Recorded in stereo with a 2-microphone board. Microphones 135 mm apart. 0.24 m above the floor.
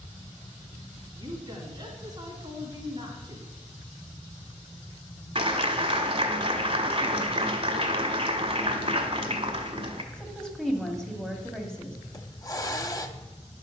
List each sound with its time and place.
1.1 s a woman speaking: 30° right (ahead or behind), 2 m
5.3 s a clap: 45° right (ahead or behind), 1.2 m
10.1 s a woman speaking: 5° left (ahead or behind), 1.7 m
12.1 s a hiss: 30° left (ahead or behind), 0.6 m